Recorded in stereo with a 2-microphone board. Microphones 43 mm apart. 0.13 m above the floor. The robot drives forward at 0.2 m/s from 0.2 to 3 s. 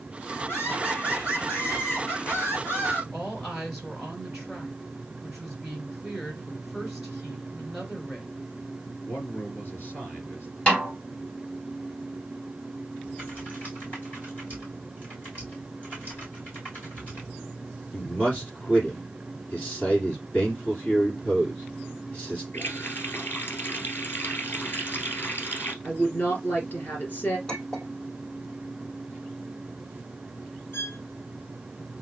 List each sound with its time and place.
0.5 s laughter: 55° left (ahead or behind), 2.5 m; by 3.0 s 50° left (ahead or behind), 3 m
3.1 s a woman speaking: 5° left (ahead or behind), 2.5 m
9.0 s a man speaking: 35° left (ahead or behind), 2.5 m
10.7 s a snare drum: 25° left (ahead or behind), 2.5 m
13.1 s typing on a keyboard: 35° left (ahead or behind), 3.5 m
17.9 s a man speaking: 35° left (ahead or behind), 3.5 m
22.5 s a running tap: 50° left (ahead or behind), 1.7 m
25.8 s a woman speaking: 40° left (ahead or behind), 3 m
27.5 s a clink: 20° left (ahead or behind), 3 m
30.7 s a violin: 65° left (ahead or behind), 0.8 m